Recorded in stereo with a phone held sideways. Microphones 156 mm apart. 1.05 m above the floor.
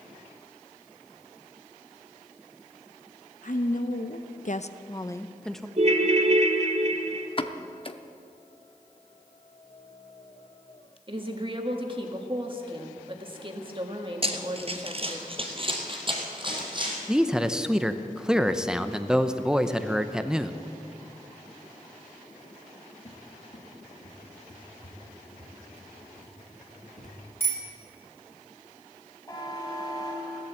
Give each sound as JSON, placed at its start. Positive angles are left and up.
{"t": 3.4, "sound": "a woman speaking", "side_deg": 60, "distance_m": 1.1}
{"t": 5.8, "sound": "a ringtone", "side_deg": -50, "distance_m": 1.3}
{"t": 7.4, "sound": "a pop", "side_deg": 40, "distance_m": 0.7}
{"t": 11.1, "sound": "a woman speaking", "side_deg": -35, "distance_m": 1.7}
{"t": 14.2, "sound": "running footsteps", "side_deg": -40, "distance_m": 1.3}
{"t": 17.1, "sound": "a man speaking", "side_deg": -5, "distance_m": 0.6}
{"t": 23.1, "sound": "a cupboard door", "side_deg": 55, "distance_m": 1.8}
{"t": 27.4, "sound": "a bicycle bell", "side_deg": 15, "distance_m": 3.0}
{"t": 29.3, "sound": "a buzzer", "side_deg": 25, "distance_m": 3.0}